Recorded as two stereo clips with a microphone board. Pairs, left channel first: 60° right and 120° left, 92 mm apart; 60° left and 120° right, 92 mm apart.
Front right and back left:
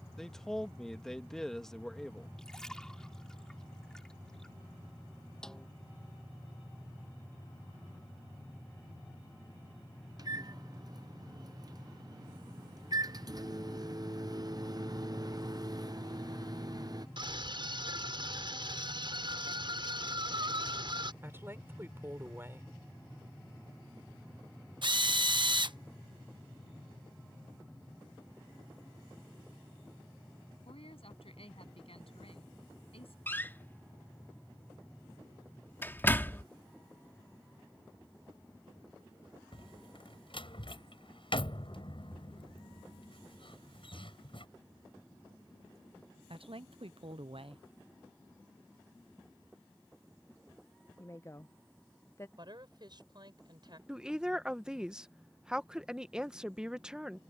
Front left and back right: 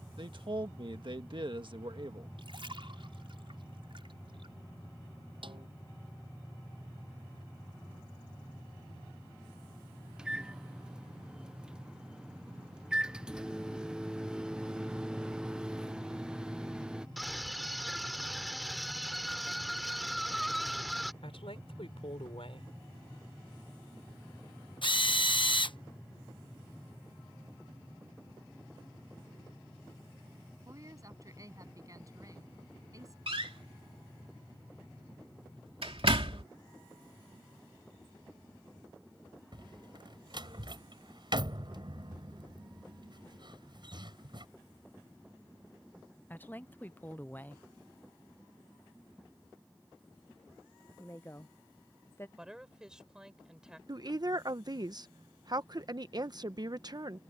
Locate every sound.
0.2 s a man speaking: 145° right
2.4 s a splash: 145° right
5.4 s a snare drum: 145° right
10.2 s a microwave: 160° left
17.2 s a scream: 150° left
21.2 s a woman speaking: 55° left
24.8 s a drill: 90° left
30.6 s a woman speaking: 65° right
33.3 s a door slam: 130° right
39.5 s a door slam: 85° right
46.3 s a woman speaking: 130° left
51.0 s a woman speaking: straight ahead
52.4 s a woman speaking: 160° left
53.9 s a woman speaking: 160° right